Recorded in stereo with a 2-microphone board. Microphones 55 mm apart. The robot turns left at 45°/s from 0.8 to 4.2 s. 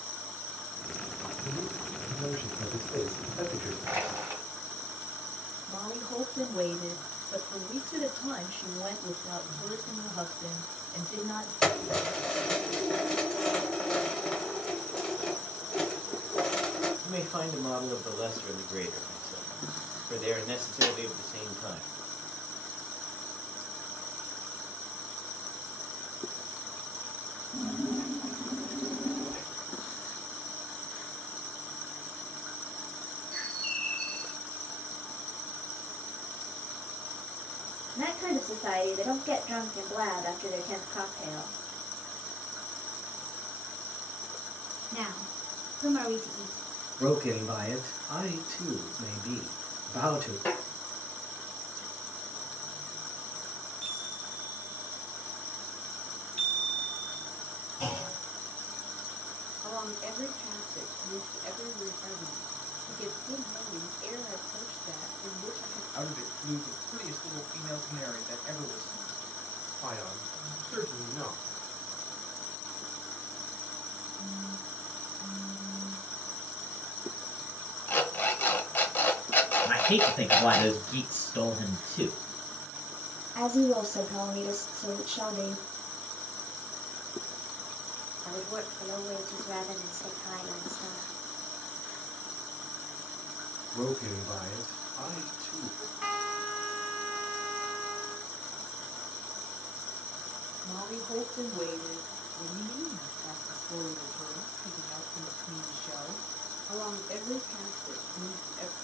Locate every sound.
1.4 s a man speaking: 35° right, 1.6 m; by 3.8 s 145° right, 1.6 m
3.9 s crushing: 50° right (ahead or behind), 1.5 m; by 4.4 s 55° right (ahead or behind), 1.5 m
5.7 s a woman speaking: 35° right (ahead or behind), 1.7 m
11.6 s keys jangling: 10° left (ahead or behind), 0.6 m
17.0 s a man speaking: 15° right (ahead or behind), 1.0 m
20.8 s a snare drum: 75° right (ahead or behind), 1.1 m
27.5 s a splash: 15° left (ahead or behind), 1.1 m
33.3 s a bird: 10° left (ahead or behind), 0.6 m
38.0 s a woman speaking: 40° right (ahead or behind), 1.3 m
44.9 s a woman speaking: 30° right (ahead or behind), 1.4 m
47.0 s a man speaking: 25° right (ahead or behind), 1.0 m
50.5 s a snare drum: 30° left (ahead or behind), 1.8 m
53.8 s a chime: centre (ahead or behind), 1.9 m
57.8 s a clunk: 20° left (ahead or behind), 1.6 m
59.6 s a woman speaking: 20° right (ahead or behind), 1.2 m
65.9 s a man speaking: 20° left (ahead or behind), 1.3 m
69.8 s a man speaking: 5° left (ahead or behind), 1.5 m
74.2 s a phone buzzing: 5° right (ahead or behind), 2.0 m
77.9 s an alarm clock: 35° left (ahead or behind), 0.6 m
79.7 s a man speaking: 35° left (ahead or behind), 1.7 m
83.3 s a woman speaking: 15° right (ahead or behind), 1.6 m
88.2 s a woman speaking: centre (ahead or behind), 0.9 m
93.7 s a man speaking: 20° left (ahead or behind), 1.5 m
95.8 s a trumpet: 20° right (ahead or behind), 0.9 m
100.6 s a woman speaking: 20° right (ahead or behind), 1.2 m
102.4 s a woman speaking: 10° left (ahead or behind), 0.9 m
106.7 s a woman speaking: 10° left (ahead or behind), 1.4 m